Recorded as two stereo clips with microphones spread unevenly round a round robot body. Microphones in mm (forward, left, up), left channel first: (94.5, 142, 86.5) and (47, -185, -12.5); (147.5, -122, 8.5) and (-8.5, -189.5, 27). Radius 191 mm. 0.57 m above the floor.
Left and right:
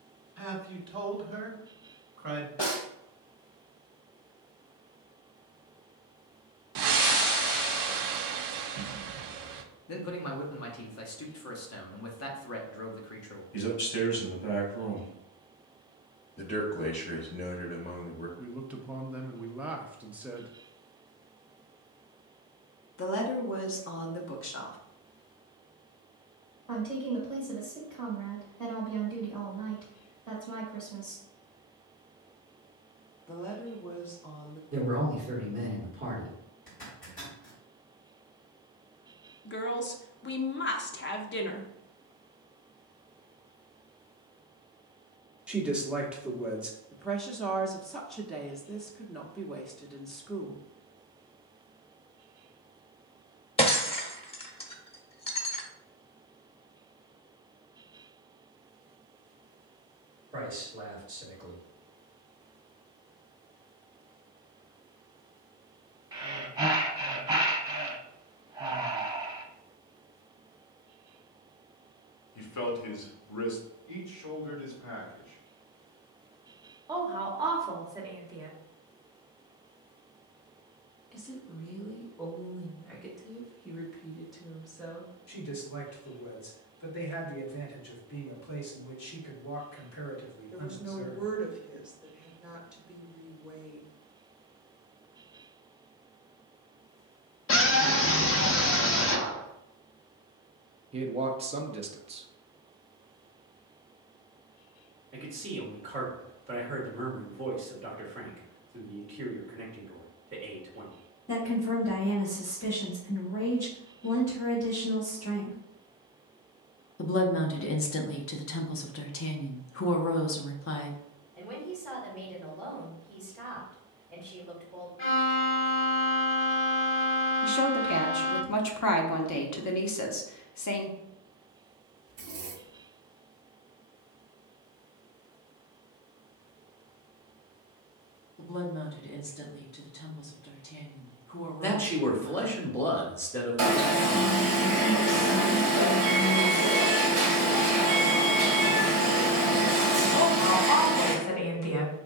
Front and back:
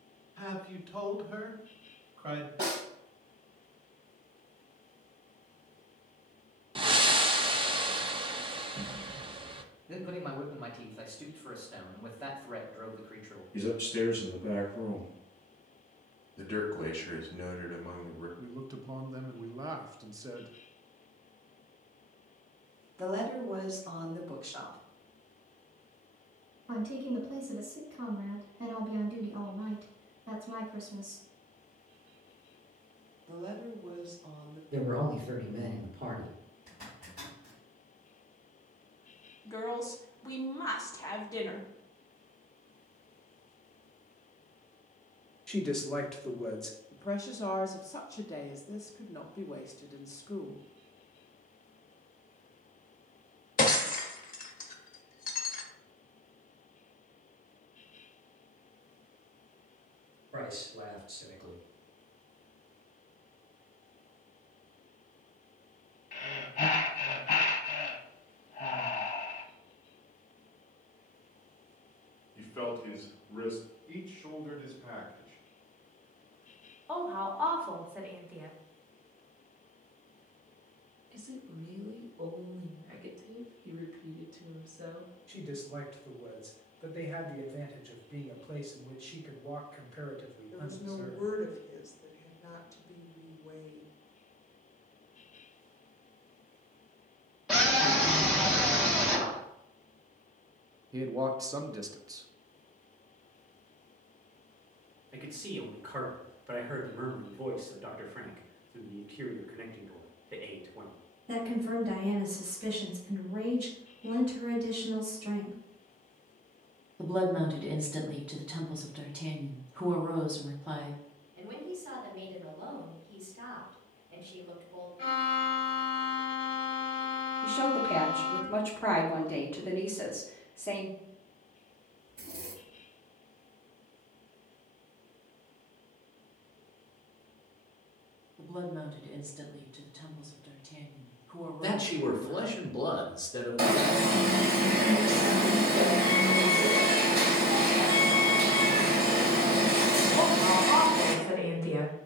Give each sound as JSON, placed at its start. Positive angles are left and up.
{"t": 0.4, "sound": "a man speaking", "azimuth_deg": -35, "distance_m": 1.5}
{"t": 2.6, "sound": "a snare drum", "azimuth_deg": 150, "distance_m": 2.5}
{"t": 6.8, "sound": "breathing", "azimuth_deg": -90, "distance_m": 0.6}
{"t": 9.9, "sound": "a man speaking", "azimuth_deg": 115, "distance_m": 0.8}
{"t": 13.5, "sound": "a man speaking", "azimuth_deg": 100, "distance_m": 1.6}
{"t": 16.4, "sound": "a man speaking", "azimuth_deg": 0, "distance_m": 0.9}
{"t": 18.4, "sound": "a man speaking", "azimuth_deg": -105, "distance_m": 0.6}
{"t": 23.0, "sound": "a woman speaking", "azimuth_deg": 135, "distance_m": 0.8}
{"t": 26.7, "sound": "a woman speaking", "azimuth_deg": 165, "distance_m": 1.9}
{"t": 33.3, "sound": "a woman speaking", "azimuth_deg": -160, "distance_m": 0.6}
{"t": 34.7, "sound": "a man speaking", "azimuth_deg": -145, "distance_m": 1.5}
{"t": 36.7, "sound": "a zipper", "azimuth_deg": 155, "distance_m": 2.0}
{"t": 39.5, "sound": "a woman speaking", "azimuth_deg": 25, "distance_m": 0.7}
{"t": 45.5, "sound": "a man speaking", "azimuth_deg": -50, "distance_m": 1.0}
{"t": 46.9, "sound": "a woman speaking", "azimuth_deg": -30, "distance_m": 0.8}
{"t": 53.6, "sound": "breaking glass", "azimuth_deg": 0, "distance_m": 0.8}
{"t": 60.3, "sound": "a man speaking", "azimuth_deg": -150, "distance_m": 1.7}
{"t": 66.1, "sound": "breathing", "azimuth_deg": -5, "distance_m": 0.5}
{"t": 72.3, "sound": "a man speaking", "azimuth_deg": 85, "distance_m": 1.0}
{"t": 73.9, "sound": "a man speaking", "azimuth_deg": 120, "distance_m": 1.8}
{"t": 76.9, "sound": "a woman speaking", "azimuth_deg": -75, "distance_m": 1.3}
{"t": 81.1, "sound": "a woman speaking", "azimuth_deg": -170, "distance_m": 1.2}
{"t": 85.3, "sound": "a man speaking", "azimuth_deg": 125, "distance_m": 1.7}
{"t": 90.5, "sound": "a woman speaking", "azimuth_deg": -30, "distance_m": 1.2}
{"t": 97.5, "sound": "a scream", "azimuth_deg": 105, "distance_m": 0.6}
{"t": 100.9, "sound": "a man speaking", "azimuth_deg": -90, "distance_m": 0.6}
{"t": 105.1, "sound": "a man speaking", "azimuth_deg": -90, "distance_m": 1.2}
{"t": 111.3, "sound": "a woman speaking", "azimuth_deg": 160, "distance_m": 1.7}
{"t": 117.0, "sound": "a woman speaking", "azimuth_deg": 115, "distance_m": 0.6}
{"t": 121.3, "sound": "a woman speaking", "azimuth_deg": 180, "distance_m": 1.7}
{"t": 125.0, "sound": "a violin", "azimuth_deg": 30, "distance_m": 0.7}
{"t": 127.4, "sound": "a woman speaking", "azimuth_deg": 80, "distance_m": 0.8}
{"t": 132.1, "sound": "a zipper", "azimuth_deg": -130, "distance_m": 1.1}
{"t": 138.4, "sound": "a woman speaking", "azimuth_deg": 125, "distance_m": 1.1}
{"t": 141.6, "sound": "a man speaking", "azimuth_deg": -15, "distance_m": 1.1}
{"t": 143.6, "sound": "an alarm", "azimuth_deg": -130, "distance_m": 1.5}
{"t": 150.2, "sound": "a woman speaking", "azimuth_deg": 70, "distance_m": 1.3}